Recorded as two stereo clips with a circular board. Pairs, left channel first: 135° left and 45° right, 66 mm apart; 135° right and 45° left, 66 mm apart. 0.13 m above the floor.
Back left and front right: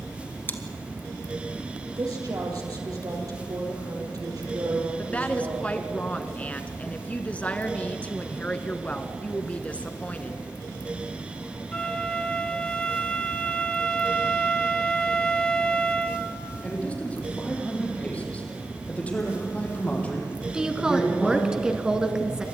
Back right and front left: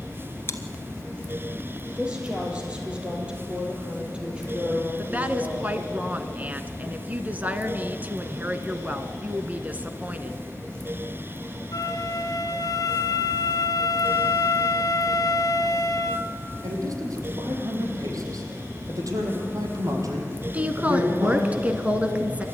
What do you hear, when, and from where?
0.5 s chewing: 175° right, 1.5 m
2.0 s a woman speaking: 25° right, 4.5 m
5.0 s a woman speaking: 85° left, 1.4 m
11.7 s a flute: 150° right, 1.4 m
16.6 s a man speaking: 65° left, 4.5 m
20.5 s a woman speaking: 20° left, 1.3 m